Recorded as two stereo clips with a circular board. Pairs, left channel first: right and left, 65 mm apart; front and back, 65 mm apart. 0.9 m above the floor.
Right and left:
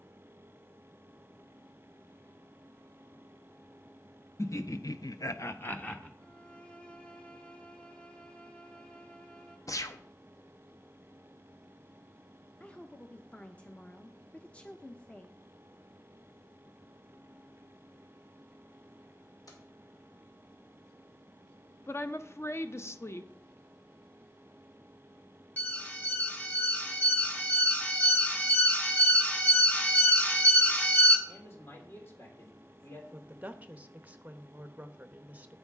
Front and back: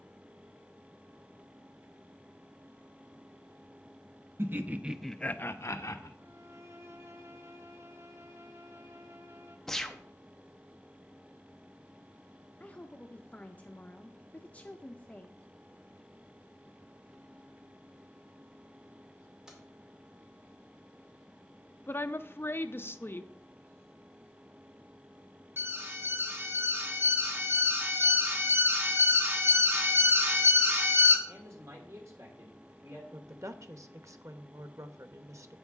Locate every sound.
4.4 s laughter: 130° right, 0.9 m; by 6.1 s 15° right, 1.0 m
6.2 s a violin: 160° right, 1.1 m
9.7 s a gunshot: 85° right, 0.7 m
12.6 s a woman speaking: 40° right, 0.7 m
19.5 s keys jangling: 100° right, 2 m
21.9 s a woman speaking: 50° right, 0.6 m
25.6 s an alarm: 145° right, 1.4 m
31.3 s a man speaking: 140° right, 3 m
33.1 s a woman speaking: 155° left, 0.8 m